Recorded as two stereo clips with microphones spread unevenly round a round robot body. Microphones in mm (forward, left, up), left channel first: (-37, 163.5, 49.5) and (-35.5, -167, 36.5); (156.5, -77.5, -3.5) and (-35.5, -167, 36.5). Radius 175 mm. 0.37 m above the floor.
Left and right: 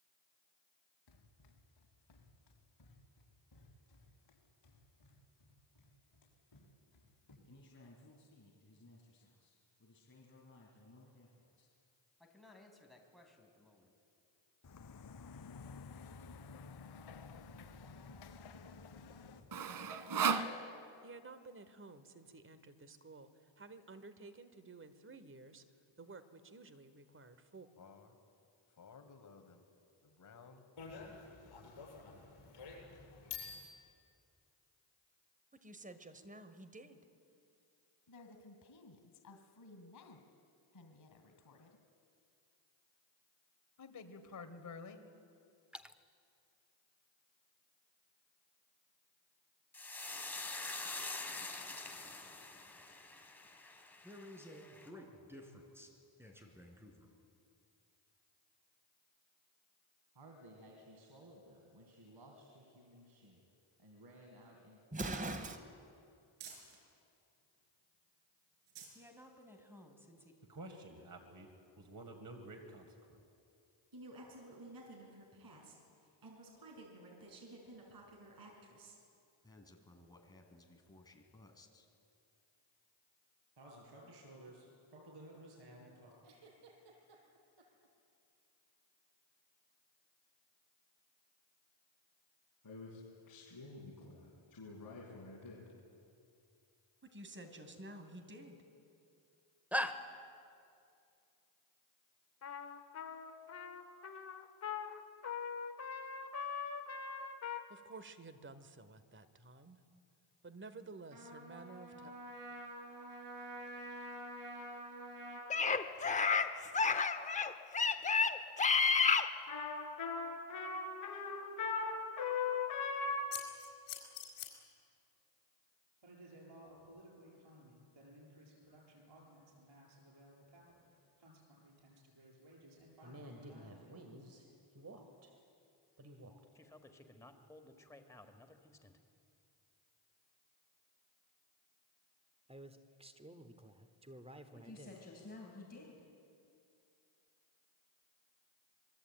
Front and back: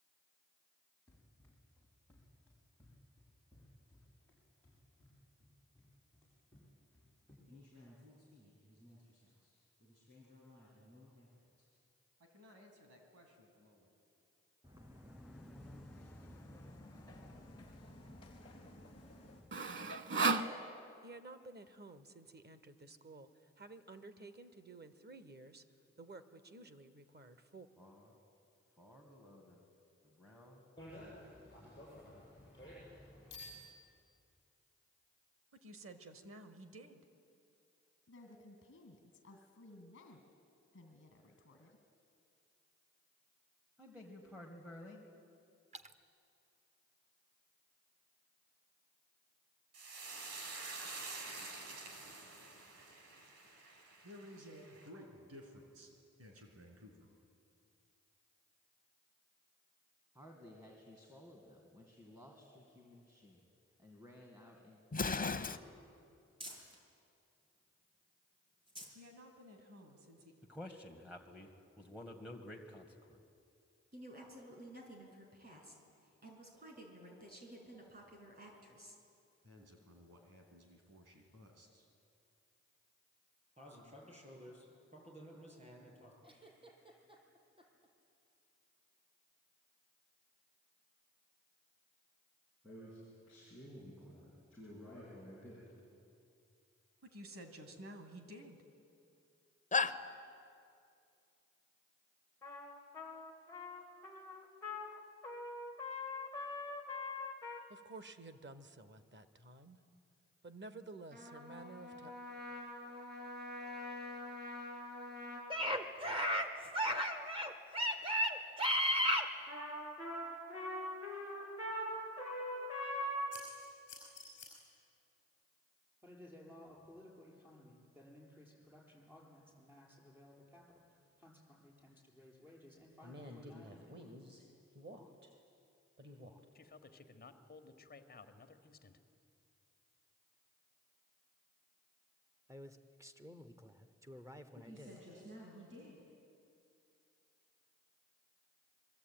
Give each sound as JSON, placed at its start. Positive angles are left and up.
{"t": 1.1, "sound": "running footsteps", "azimuth_deg": 110, "distance_m": 4.0}
{"t": 7.5, "sound": "a man speaking", "azimuth_deg": 145, "distance_m": 3.5}
{"t": 12.2, "sound": "a man speaking", "azimuth_deg": 180, "distance_m": 3.5}
{"t": 14.6, "sound": "footsteps", "azimuth_deg": 130, "distance_m": 1.1}
{"t": 19.5, "sound": "sawing", "azimuth_deg": -120, "distance_m": 1.4}
{"t": 21.0, "sound": "a woman speaking", "azimuth_deg": -120, "distance_m": 1.4}
{"t": 27.8, "sound": "a man speaking", "azimuth_deg": 120, "distance_m": 2.5}
{"t": 30.8, "sound": "a bicycle bell", "azimuth_deg": 105, "distance_m": 8.0}
{"t": 35.5, "sound": "a woman speaking", "azimuth_deg": -150, "distance_m": 1.7}
{"t": 38.1, "sound": "a woman speaking", "azimuth_deg": 60, "distance_m": 2.5}
{"t": 43.8, "sound": "a man speaking", "azimuth_deg": 110, "distance_m": 2.5}
{"t": 45.7, "sound": "a splash", "azimuth_deg": -165, "distance_m": 0.8}
{"t": 49.7, "sound": "frying", "azimuth_deg": 175, "distance_m": 2.5}
{"t": 54.0, "sound": "a man speaking", "azimuth_deg": -175, "distance_m": 4.5}
{"t": 60.1, "sound": "a man speaking", "azimuth_deg": -80, "distance_m": 3.5}
{"t": 64.9, "sound": "an explosion", "azimuth_deg": -20, "distance_m": 1.2}
{"t": 66.4, "sound": "crumpling", "azimuth_deg": -90, "distance_m": 6.0}
{"t": 69.0, "sound": "a woman speaking", "azimuth_deg": -170, "distance_m": 3.0}
{"t": 70.4, "sound": "a man speaking", "azimuth_deg": -65, "distance_m": 2.0}
{"t": 73.9, "sound": "a woman speaking", "azimuth_deg": -110, "distance_m": 6.0}
{"t": 79.4, "sound": "a man speaking", "azimuth_deg": 170, "distance_m": 3.5}
{"t": 83.6, "sound": "a man speaking", "azimuth_deg": -95, "distance_m": 9.0}
{"t": 86.2, "sound": "a giggle", "azimuth_deg": -90, "distance_m": 5.5}
{"t": 92.6, "sound": "a man speaking", "azimuth_deg": 120, "distance_m": 5.0}
{"t": 97.0, "sound": "a woman speaking", "azimuth_deg": -145, "distance_m": 3.0}
{"t": 99.7, "sound": "a shout", "azimuth_deg": -5, "distance_m": 1.2}
{"t": 102.4, "sound": "a trumpet", "azimuth_deg": 85, "distance_m": 1.7}
{"t": 107.7, "sound": "a woman speaking", "azimuth_deg": -130, "distance_m": 1.3}
{"t": 111.1, "sound": "a trumpet", "azimuth_deg": -115, "distance_m": 6.0}
{"t": 115.5, "sound": "a scream", "azimuth_deg": 140, "distance_m": 1.2}
{"t": 119.5, "sound": "a trumpet", "azimuth_deg": 125, "distance_m": 4.5}
{"t": 123.3, "sound": "scissors", "azimuth_deg": 90, "distance_m": 5.0}
{"t": 126.0, "sound": "a man speaking", "azimuth_deg": -75, "distance_m": 8.5}
{"t": 133.0, "sound": "a woman speaking", "azimuth_deg": -120, "distance_m": 2.0}
{"t": 136.6, "sound": "a man speaking", "azimuth_deg": 10, "distance_m": 1.5}
{"t": 142.5, "sound": "a man speaking", "azimuth_deg": -75, "distance_m": 1.3}
{"t": 144.6, "sound": "a woman speaking", "azimuth_deg": 150, "distance_m": 3.5}